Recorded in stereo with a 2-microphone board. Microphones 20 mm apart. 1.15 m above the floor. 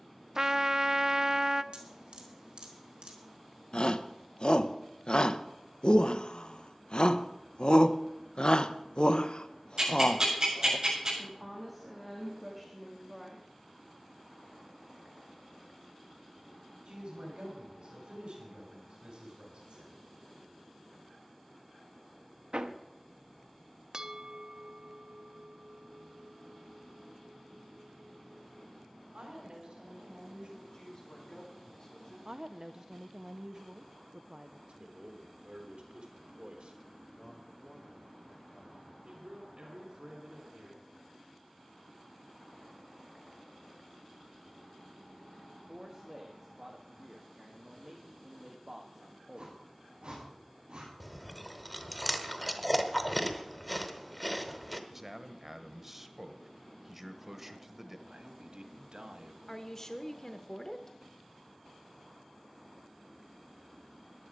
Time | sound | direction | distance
0.3 | a trumpet | 35° right (ahead or behind) | 0.5 m
1.7 | dripping | 75° right (ahead or behind) | 3 m
3.7 | a shout | 55° left (ahead or behind) | 0.8 m
9.8 | ticking | 45° right (ahead or behind) | 8 m
11.2 | a woman speaking | 10° right (ahead or behind) | 2 m
16.9 | a man speaking | 70° right (ahead or behind) | 3.5 m
22.5 | hammering | 60° right (ahead or behind) | 0.9 m
23.9 | a bell | 45° right (ahead or behind) | 0.8 m
29.1 | a woman speaking | 75° right (ahead or behind) | 3.5 m
30.7 | a man speaking | 30° left (ahead or behind) | 9.5 m
32.2 | a woman speaking | 40° right (ahead or behind) | 0.5 m
34.7 | a man speaking | 80° right | 3.5 m
37.1 | a man speaking | 5° left (ahead or behind) | 2.5 m
39.0 | a man speaking | 65° right (ahead or behind) | 3.5 m
45.7 | a man speaking | 35° right (ahead or behind) | 1.3 m
49.4 | a whoosh | 75° right (ahead or behind) | 8.5 m
51.0 | chewing | 5° left (ahead or behind) | 1.1 m
54.9 | a man speaking | 10° right (ahead or behind) | 1.2 m
58.1 | a man speaking | 50° right (ahead or behind) | 1.9 m
59.5 | a woman speaking | 30° left (ahead or behind) | 0.8 m